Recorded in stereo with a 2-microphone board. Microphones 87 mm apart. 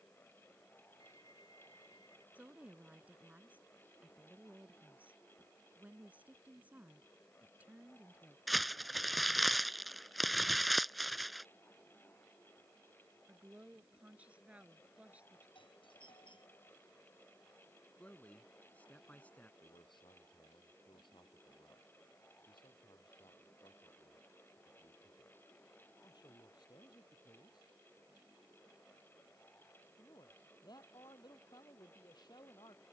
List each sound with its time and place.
1.0 s a violin: 50° left (ahead or behind)
2.4 s a woman speaking: 20° right (ahead or behind)
8.5 s crumpling: centre (ahead or behind)
13.3 s a woman speaking: 15° right (ahead or behind)
15.6 s a doorbell: 75° left (ahead or behind)
18.0 s a man speaking: 15° left (ahead or behind)
19.6 s a man speaking: 65° left (ahead or behind)
26.0 s a man speaking: 55° left (ahead or behind)
30.0 s a man speaking: 50° left (ahead or behind)